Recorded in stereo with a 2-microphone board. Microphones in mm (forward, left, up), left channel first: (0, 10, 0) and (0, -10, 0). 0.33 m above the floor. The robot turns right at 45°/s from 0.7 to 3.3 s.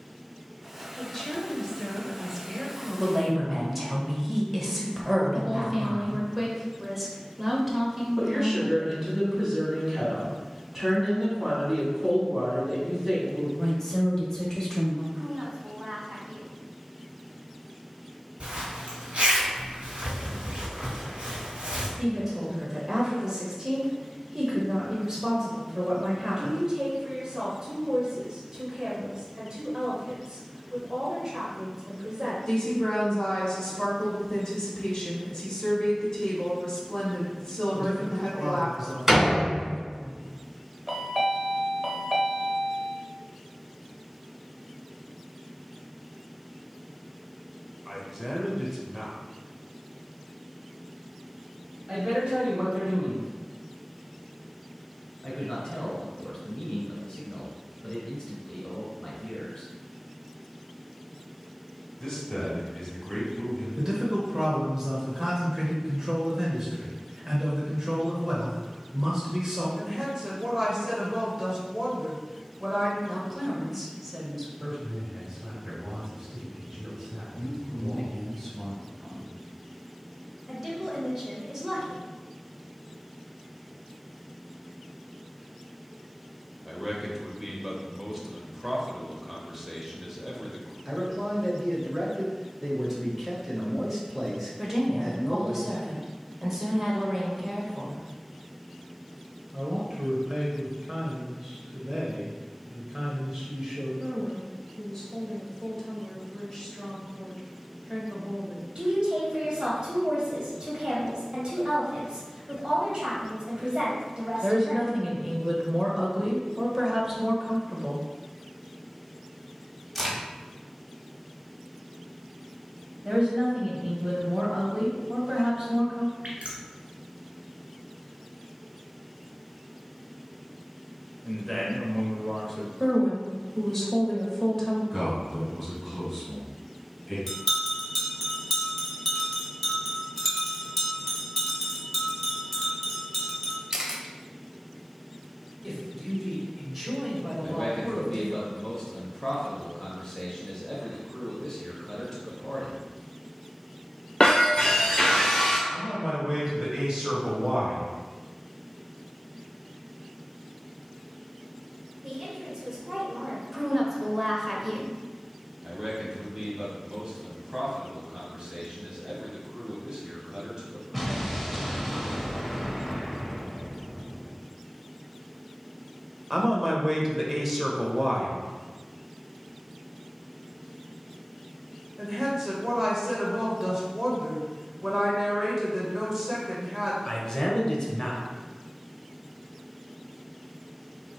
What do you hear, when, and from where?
0.9 s a woman speaking: 25° left (ahead or behind), 1.0 m; by 4.0 s 20° right (ahead or behind), 1.0 m
3.0 s a woman speaking: 5° right (ahead or behind), 1.0 m; by 6.2 s 10° right (ahead or behind), 1.0 m
5.3 s a woman speaking: 5° right (ahead or behind), 0.9 m
8.2 s a woman speaking: 15° right (ahead or behind), 2.0 m
13.6 s a woman speaking: 25° left (ahead or behind), 1.3 m
15.1 s a woman speaking: 50° right (ahead or behind), 2 m
18.4 s a zipper: 70° right (ahead or behind), 1.9 m
22.0 s a woman speaking: 25° right (ahead or behind), 0.9 m
26.4 s a woman speaking: 30° right (ahead or behind), 0.9 m
32.5 s a woman speaking: 25° left (ahead or behind), 1.0 m
37.7 s a man speaking: 10° right (ahead or behind), 1.8 m
39.1 s a door slam: 20° right (ahead or behind), 2.0 m
40.9 s a chime: 10° right (ahead or behind), 0.9 m
47.9 s a man speaking: 10° right (ahead or behind), 0.9 m
51.9 s a man speaking: 50° right (ahead or behind), 1.7 m
55.2 s a man speaking: 40° left (ahead or behind), 1.9 m
62.0 s a man speaking: 25° left (ahead or behind), 1.5 m
63.8 s a man speaking: 20° right (ahead or behind), 1.0 m
69.8 s a woman speaking: 25° right (ahead or behind), 1.2 m
73.0 s a woman speaking: 10° right (ahead or behind), 1.0 m
74.6 s a man speaking: 25° right (ahead or behind), 1.7 m
77.4 s a man speaking: 15° left (ahead or behind), 1.7 m
80.5 s a woman speaking: 15° right (ahead or behind), 1.0 m
86.7 s a man speaking: 10° right (ahead or behind), 0.8 m
90.8 s a man speaking: 15° right (ahead or behind), 1.4 m
94.6 s a woman speaking: 20° right (ahead or behind), 1.1 m
99.5 s a man speaking: 25° right (ahead or behind), 1.0 m
104.0 s a woman speaking: 15° left (ahead or behind), 1.4 m
108.8 s a woman speaking: 50° right (ahead or behind), 1.9 m
114.4 s a woman speaking: 20° right (ahead or behind), 0.9 m
120.0 s a crack: 5° left (ahead or behind), 1.2 m
123.0 s a woman speaking: 45° right (ahead or behind), 2.0 m
126.2 s dripping: 70° right (ahead or behind), 1.2 m
131.2 s a man speaking: 5° left (ahead or behind), 0.9 m
132.8 s a woman speaking: 15° left (ahead or behind), 1.0 m
134.9 s a man speaking: centre (ahead or behind), 1.9 m
137.3 s a bell: 5° left (ahead or behind), 1.0 m
143.7 s a camera shutter: 25° right (ahead or behind), 0.7 m
145.6 s a man speaking: 5° right (ahead or behind), 1.5 m
147.4 s a man speaking: 15° left (ahead or behind), 1.0 m
154.2 s breaking glass: 30° left (ahead or behind), 2 m
155.7 s a man speaking: 45° right (ahead or behind), 1.9 m
162.0 s a woman speaking: 20° right (ahead or behind), 1.4 m
163.5 s a woman speaking: 5° right (ahead or behind), 0.9 m
165.6 s a man speaking: 35° right (ahead or behind), 1.8 m
170.9 s an explosion: centre (ahead or behind), 0.9 m
176.3 s a man speaking: 10° right (ahead or behind), 0.8 m
182.0 s a woman speaking: 20° right (ahead or behind), 1.0 m
187.1 s a man speaking: 35° left (ahead or behind), 1.1 m